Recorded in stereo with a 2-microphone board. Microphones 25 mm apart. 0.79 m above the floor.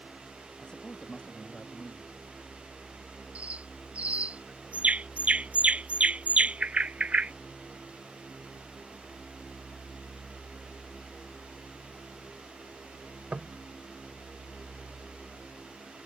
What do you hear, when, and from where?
0.6 s a man speaking: 55° left (ahead or behind)
3.4 s a bird: 65° right (ahead or behind)
13.3 s knocking: 65° right (ahead or behind)